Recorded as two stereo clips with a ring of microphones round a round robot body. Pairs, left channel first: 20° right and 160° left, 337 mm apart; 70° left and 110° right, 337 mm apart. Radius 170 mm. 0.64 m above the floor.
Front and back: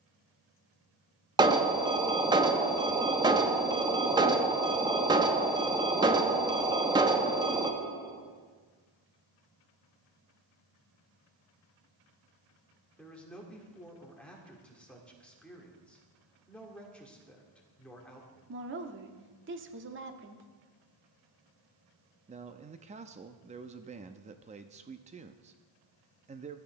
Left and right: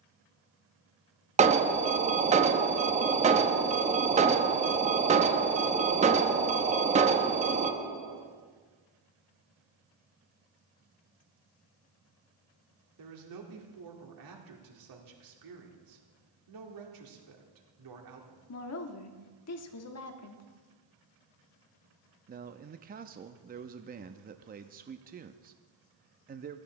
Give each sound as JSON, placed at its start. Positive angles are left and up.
{"t": 1.4, "sound": "an alarm", "azimuth_deg": -145, "distance_m": 0.9}
{"t": 13.0, "sound": "a man speaking", "azimuth_deg": -110, "distance_m": 2.0}
{"t": 18.5, "sound": "a woman speaking", "azimuth_deg": 105, "distance_m": 1.1}
{"t": 22.3, "sound": "a man speaking", "azimuth_deg": -150, "distance_m": 0.5}